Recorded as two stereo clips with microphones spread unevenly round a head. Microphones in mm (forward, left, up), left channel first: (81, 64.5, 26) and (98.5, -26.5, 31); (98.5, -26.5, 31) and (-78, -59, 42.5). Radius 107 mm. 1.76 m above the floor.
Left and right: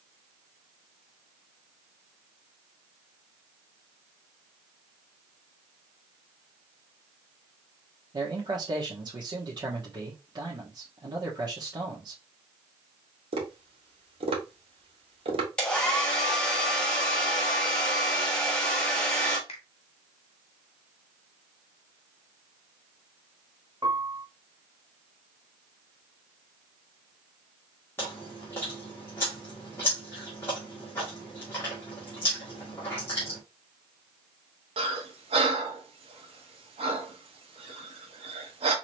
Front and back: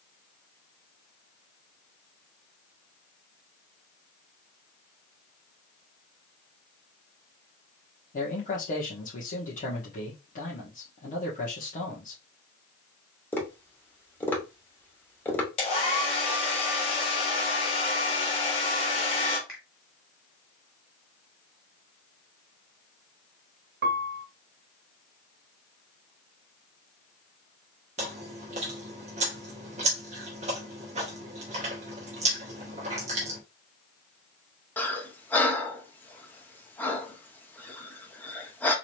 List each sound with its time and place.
8.1 s a man speaking: 35° right, 1.4 m
13.3 s tapping: 70° right, 1.9 m
15.6 s a hair dryer: 25° left, 1.3 m
19.5 s a finger snap: 100° left, 1.6 m
23.8 s a piano: 150° right, 0.5 m
28.0 s chewing: 170° left, 1.5 m
34.8 s breathing: 70° right, 1.3 m